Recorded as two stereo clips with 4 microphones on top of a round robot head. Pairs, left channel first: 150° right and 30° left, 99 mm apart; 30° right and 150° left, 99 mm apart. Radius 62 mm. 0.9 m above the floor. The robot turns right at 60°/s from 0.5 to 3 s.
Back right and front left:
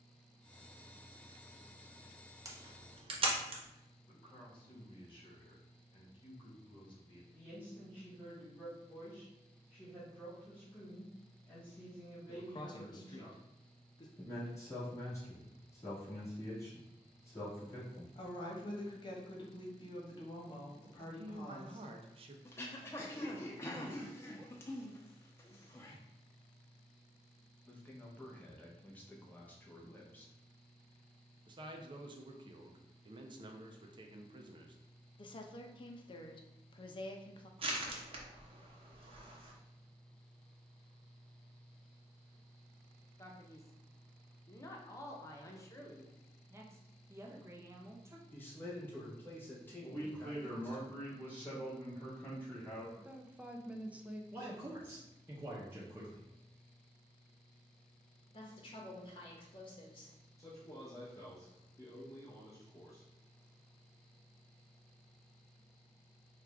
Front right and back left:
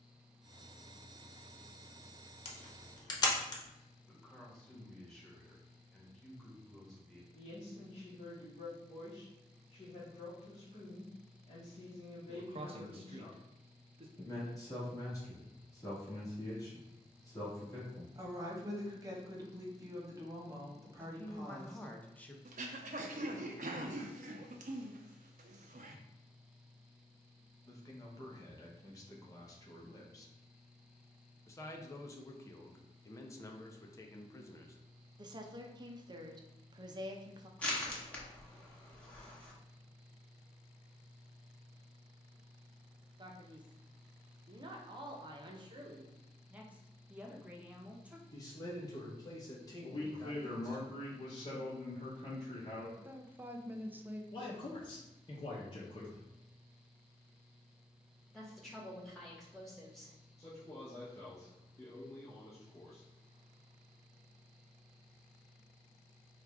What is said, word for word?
But Carl soon reassured her, and a few good blows of the... The instant she heard the gruff voice, she had dropped her spoon, and seizing a baby crossing the street. This meant self-mastery, self-renunciation, self-forgetfulness. Arrived where they could get a good oblique view of the Duomo, the party paused. Hard. She... Lifting up her head, I placed the glass to her lips. Besides those who were killed, immense numbers were taken prisoners. The settler came third, prosaic and... Socrates. Not all ion, surely. Next, the other great animal took... He slid into her place at table. A week later, Marguerite was settled in her country house. About five minutes later... Why, of course, inquired Joe quickly. That's the trouble with high explosives. Such was, I felt, the only honest course.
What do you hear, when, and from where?
2.5 s a camera shutter: 20° right, 1.0 m; by 3.6 s 15° left, 1.0 m
4.1 s a man speaking: 115° right, 1.7 m
7.3 s a woman speaking: 75° right, 1.6 m
12.3 s a man speaking: 170° left, 0.6 m
14.2 s a man speaking: 85° right, 2.0 m
18.1 s a woman speaking: 165° right, 1.2 m
21.0 s a man speaking: 40° left, 0.7 m
22.4 s throat clearing: 145° left, 0.5 m
27.6 s a man speaking: 80° right, 1.1 m
31.5 s a man speaking: 20° left, 0.6 m
35.2 s a woman speaking: 175° right, 0.6 m
37.6 s crushing: 45° left, 1.1 m
43.2 s a man speaking: 165° left, 0.8 m
46.5 s a woman speaking: 80° left, 0.9 m
48.3 s a man speaking: 80° right, 1.0 m
49.8 s a man speaking: 75° right, 1.6 m
53.0 s a woman speaking: 95° left, 0.5 m
54.3 s a man speaking: 30° right, 0.8 m
58.3 s a woman speaking: 120° right, 1.5 m
60.4 s a man speaking: 90° right, 1.0 m